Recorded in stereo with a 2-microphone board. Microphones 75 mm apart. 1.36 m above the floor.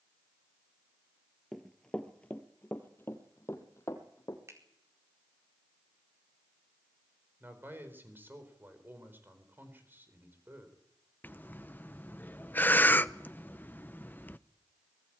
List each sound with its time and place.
1.5 s running footsteps: centre (ahead or behind), 1.6 m; by 4.4 s 45° left (ahead or behind), 3 m
4.5 s a finger snap: 40° right (ahead or behind), 4.5 m
7.4 s a man speaking: 25° right (ahead or behind), 4.5 m
11.2 s breathing: 25° left (ahead or behind), 0.7 m